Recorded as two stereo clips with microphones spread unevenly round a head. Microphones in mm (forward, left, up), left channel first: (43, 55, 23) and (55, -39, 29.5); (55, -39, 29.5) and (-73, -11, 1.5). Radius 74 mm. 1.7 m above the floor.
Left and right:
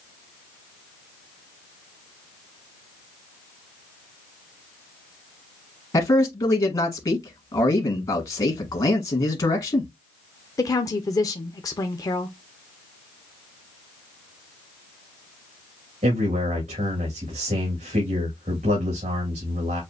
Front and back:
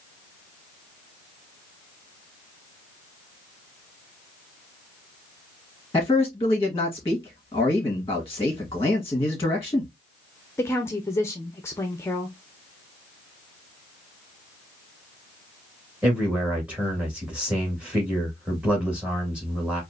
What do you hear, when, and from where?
5.9 s a man speaking: 55° left, 1.7 m
10.6 s a woman speaking: 50° left, 0.7 m
16.0 s a man speaking: 110° right, 2.5 m